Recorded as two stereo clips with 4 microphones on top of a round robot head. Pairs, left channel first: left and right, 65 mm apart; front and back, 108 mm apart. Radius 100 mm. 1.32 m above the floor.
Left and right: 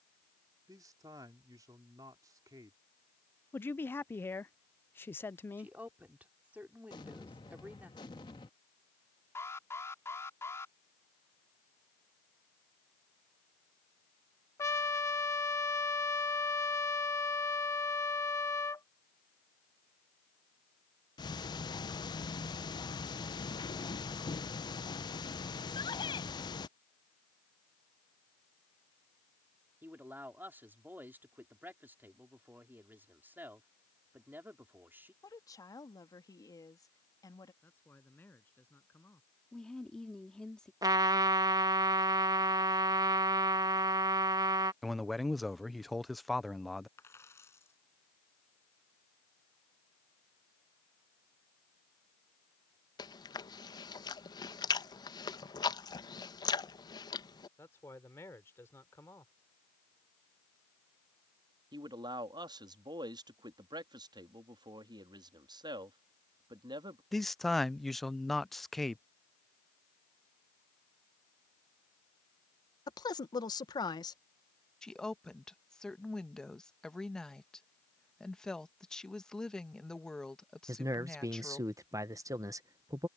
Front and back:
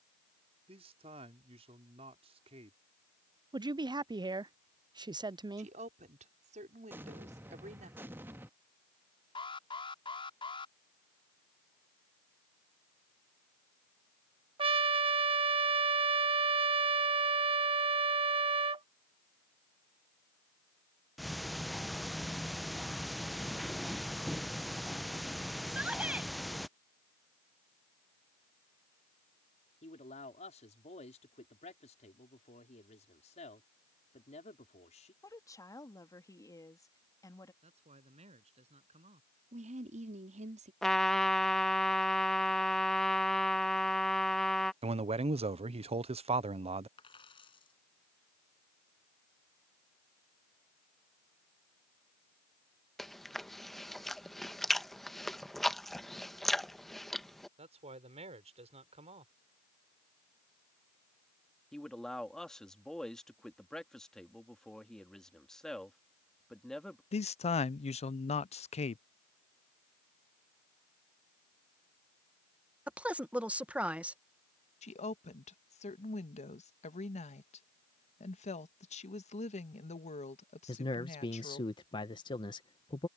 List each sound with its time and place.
0.7 s a man speaking: 140° right
3.5 s a man speaking: 140° left
5.6 s a woman speaking: 165° right
6.9 s an explosion: 110° left
9.3 s an alarm: 40° left
14.6 s a trumpet: 145° left
21.2 s ticking: 90° left
25.7 s a shout: 105° left
29.8 s a man speaking: 30° right
35.2 s a woman speaking: 60° left
37.6 s a man speaking: 160° left
39.5 s a woman speaking: 175° left
40.8 s a trumpet: 85° right
44.8 s a man speaking: straight behind
47.0 s a dropped coin: 40° left
53.0 s chewing: 90° left
57.6 s a man speaking: 155° left
61.7 s a man speaking: 85° right
67.1 s a man speaking: 5° left
72.9 s a woman speaking: 100° left
74.8 s a woman speaking: 10° left
80.7 s a man speaking: 50° right